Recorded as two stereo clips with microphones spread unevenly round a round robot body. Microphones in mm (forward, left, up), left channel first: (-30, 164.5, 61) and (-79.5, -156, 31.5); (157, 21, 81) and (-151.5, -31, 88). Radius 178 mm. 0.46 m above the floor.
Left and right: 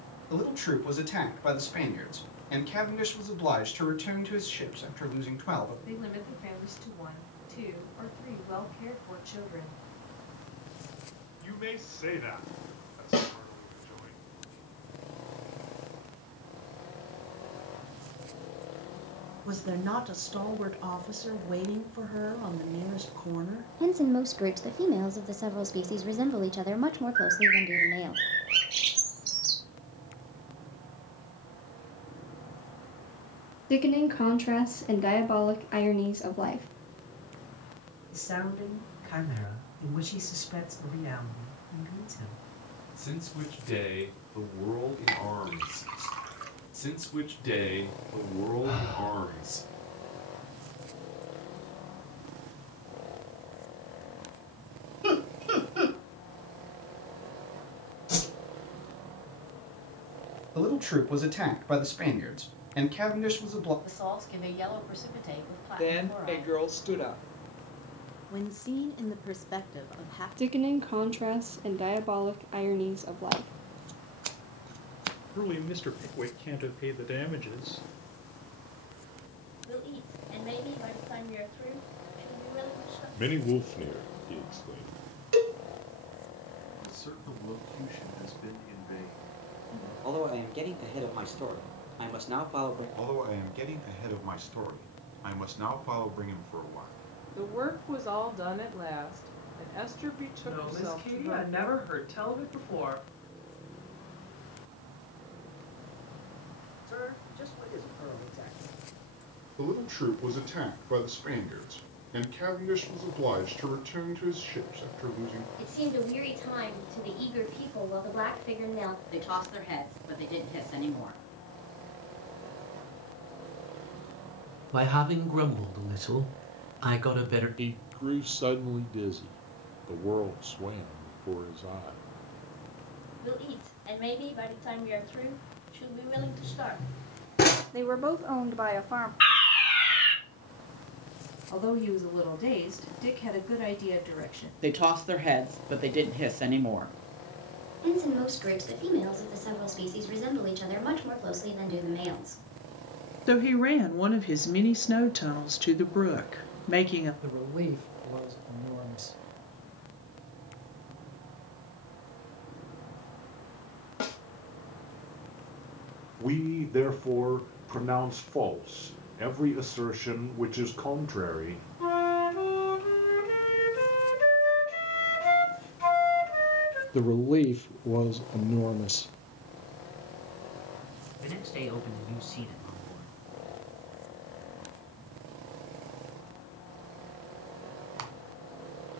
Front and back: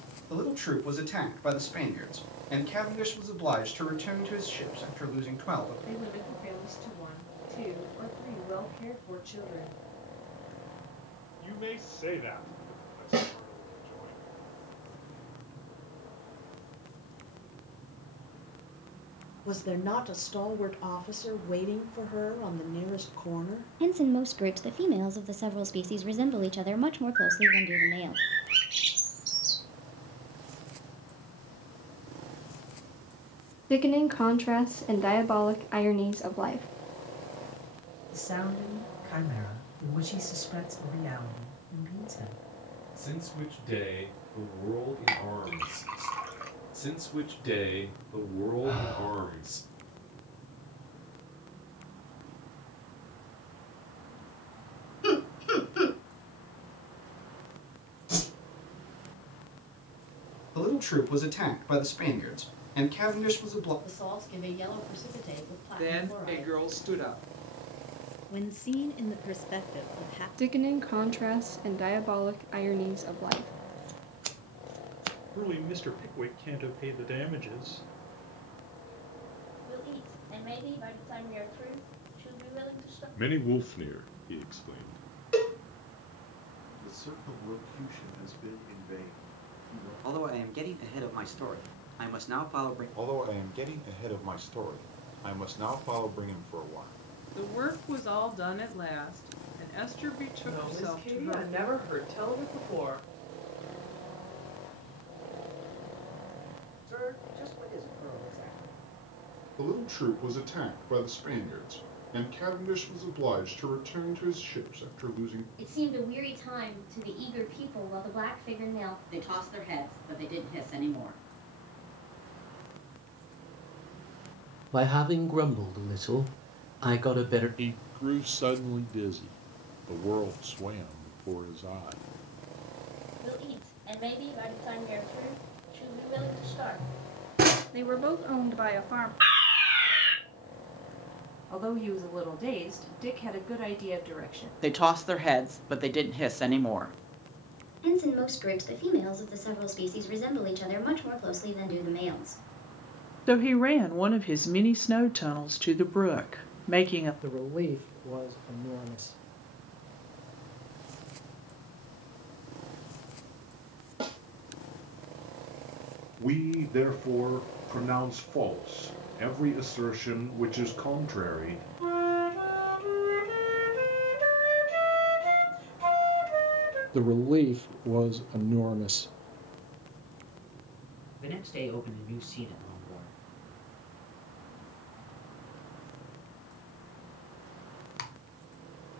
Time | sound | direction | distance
0.3 | a man speaking | 95° left | 4 m
5.8 | a woman speaking | 75° left | 3.5 m
11.4 | a man speaking | 75° left | 1.9 m
13.1 | a snare drum | 130° left | 3 m
19.4 | a woman speaking | 55° right | 1.6 m
23.8 | a woman speaking | 140° right | 0.8 m
27.1 | a bird | 115° right | 0.9 m
33.7 | a woman speaking | 85° left | 1.2 m
38.1 | a man speaking | 110° left | 4.5 m
43.0 | a man speaking | 70° left | 2.5 m
45.1 | a clink | 90° right | 1.1 m
46.7 | a man speaking | 85° left | 3.5 m
48.6 | breathing | 95° left | 2 m
55.0 | laughter | 30° right | 2.5 m
58.1 | a whoosh | 80° left | 4 m
60.5 | a man speaking | 15° right | 2.0 m
63.8 | a woman speaking | 75° left | 3 m
65.8 | a woman speaking | 150° left | 1.7 m
68.3 | a woman speaking | 5° left | 0.8 m
70.4 | a woman speaking | 145° right | 0.8 m
73.3 | scissors | 135° right | 0.8 m
75.3 | a man speaking | 135° left | 1.4 m
79.7 | a woman speaking | 110° left | 4 m
83.2 | a man speaking | 20° left | 0.9 m
85.3 | a cowbell | 75° right | 2 m
86.8 | a man speaking | 90° left | 4 m
90.0 | a man speaking | 160° right | 1.6 m
93.0 | a man speaking | 100° right | 1.7 m
97.4 | a woman speaking | 25° right | 1.1 m
100.4 | a woman speaking | 120° left | 3 m
106.9 | a man speaking | 130° left | 3.5 m
109.6 | a man speaking | 135° right | 2 m
115.6 | a woman speaking | 130° left | 3 m
119.1 | a woman speaking | 125° left | 4.5 m
124.7 | a man speaking | 95° right | 1.3 m
127.6 | a man speaking | 130° right | 0.8 m
133.2 | a woman speaking | 115° left | 3.5 m
136.2 | a pop | 140° left | 1.3 m
137.7 | a woman speaking | 160° right | 1.1 m
139.2 | a fire alarm | 110° left | 4.5 m
141.5 | a woman speaking | 100° left | 4.5 m
144.6 | a woman speaking | 80° right | 0.9 m
147.8 | a woman speaking | 45° right | 2.5 m
153.3 | a woman speaking | 90° left | 0.9 m
157.2 | a man speaking | 85° right | 1.3 m
164.0 | a snare drum | 115° left | 1.0 m
166.2 | a man speaking | 165° right | 1.4 m
171.8 | a flute | 115° left | 1.9 m
176.9 | a man speaking | 140° left | 0.7 m
181.2 | a man speaking | 70° left | 3 m
188.0 | typing on a keyboard | 50° right | 0.8 m